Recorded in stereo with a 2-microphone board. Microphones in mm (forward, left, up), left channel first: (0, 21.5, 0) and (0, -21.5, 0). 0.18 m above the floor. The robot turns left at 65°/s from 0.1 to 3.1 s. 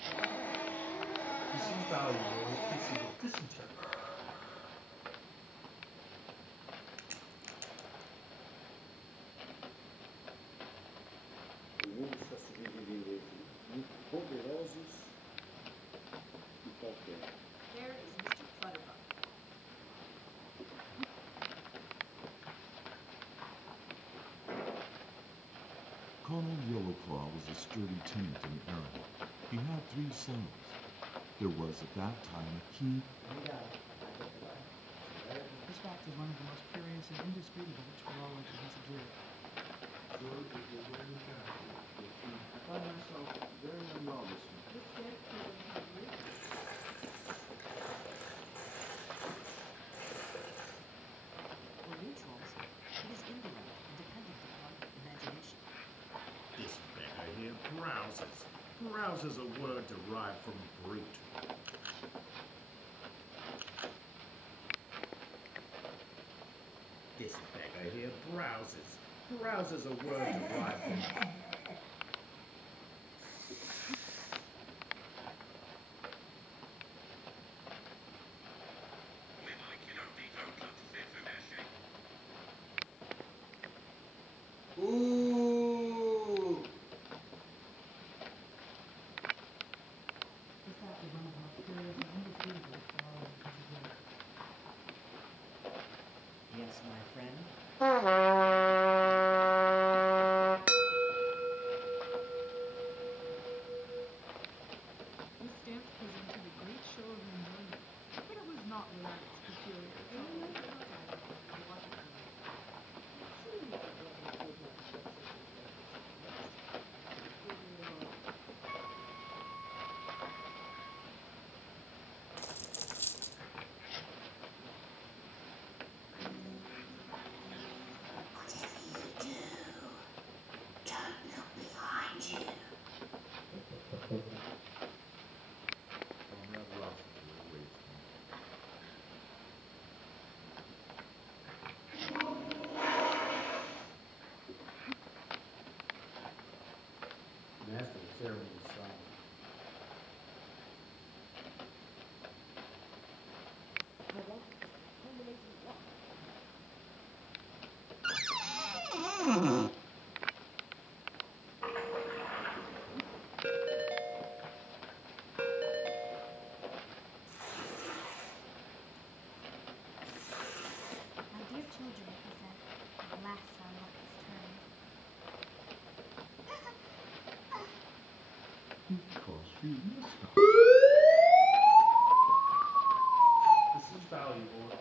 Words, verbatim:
이십사일로 케이스도 필승차. O mundo está se dividindo entre poderosos e qualquer. There is Mister Clutterbuck. Colonel Yellowclaw was a sturdy tenant in the area. He had three sons. There was at that time a key. This fact is one of the most curious and indisputable which philology has observed. I find myself very unwell this week. This dead person has lived. For neutrals, it is indolent and dependent upon imagination. This beggar here browses. Browse is a word derived from brute. This beggar here browses. Browse is a word derived from... Ooh! This fact is one of the most curious and indisputable which philology has observed. Yes, my friend. This dance presented a great show of enjoyment, but it was not without its peculiar trouble. Whatever you do, don't look behind you. Comrade Rossiter awaits me. Master of ceremonies sighs. I witnessed the culminating walk. My dear children, he said, at last our luck has turned. Because you must not. This is valuable.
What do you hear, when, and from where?
1.5 s a man speaking: 155° right, 6.5 m; by 3.6 s 100° left, 6.5 m
3.8 s breathing: 60° left (ahead or behind), 9 m
7.0 s a crack: 75° right (ahead or behind), 0.8 m
11.8 s a man speaking: 60° left (ahead or behind), 2.0 m
17.7 s a woman speaking: 15° right (ahead or behind), 2 m
24.5 s an explosion: 65° left (ahead or behind), 5.5 m
26.2 s a man speaking: 20° right (ahead or behind), 1.0 m
33.1 s a man speaking: 75° left (ahead or behind), 7 m
35.7 s a man speaking: 15° right (ahead or behind), 1.2 m
40.1 s a man speaking: 65° left (ahead or behind), 10 m
42.5 s a man speaking: centre (ahead or behind), 6 m
44.7 s a woman speaking: 80° left, 9 m
46.2 s keys jangling: 65° left (ahead or behind), 8.5 m
51.9 s a man speaking: 10° left (ahead or behind), 1.3 m
56.6 s a man speaking: 30° left (ahead or behind), 2.0 m
61.6 s a camera shutter: 55° right (ahead or behind), 0.9 m
67.2 s a man speaking: 65° left (ahead or behind), 2.5 m
70.0 s laughter: 65° left (ahead or behind), 9.5 m
73.2 s a hiss: 60° right (ahead or behind), 2.5 m
79.4 s whispering: 25° right (ahead or behind), 2.5 m
84.8 s a shout: 10° right (ahead or behind), 4.5 m
90.7 s a man speaking: 45° left (ahead or behind), 8.5 m
96.5 s a man speaking: 5° left (ahead or behind), 3 m
97.8 s a trumpet: 30° left (ahead or behind), 1.4 m
100.7 s a bell: 40° right (ahead or behind), 0.6 m
105.4 s a woman speaking: 35° left (ahead or behind), 1.2 m
110.1 s a woman speaking: 40° left (ahead or behind), 2 m
113.1 s a woman speaking: 35° right (ahead or behind), 4 m
118.7 s a flute: 15° left (ahead or behind), 2.5 m
122.4 s a dropped coin: 70° left (ahead or behind), 0.6 m
126.2 s a guitar: 35° left (ahead or behind), 2.5 m
128.3 s whispering: 5° right (ahead or behind), 4.5 m
133.5 s laughter: 30° right (ahead or behind), 3 m
136.3 s a man speaking: 55° right (ahead or behind), 2 m
141.9 s a toilet flushing: 75° left (ahead or behind), 9.5 m
147.6 s a man speaking: 65° left (ahead or behind), 6.5 m
154.1 s a man speaking: 20° right (ahead or behind), 6.5 m
158.0 s a cupboard door: 20° right (ahead or behind), 0.5 m
161.6 s a splash: 55° left (ahead or behind), 8 m
163.4 s a ringtone: 45° right (ahead or behind), 0.6 m
167.3 s tearing paper: 80° left, 8.5 m
171.3 s a woman speaking: 15° right (ahead or behind), 1.1 m
176.5 s a gasp: 20° right (ahead or behind), 1.1 m
178.9 s a man speaking: 35° right (ahead or behind), 2.5 m
180.4 s a siren: 25° left (ahead or behind), 2 m; by 183.6 s 30° left (ahead or behind), 4.5 m
183.7 s a man speaking: 75° left (ahead or behind), 6.5 m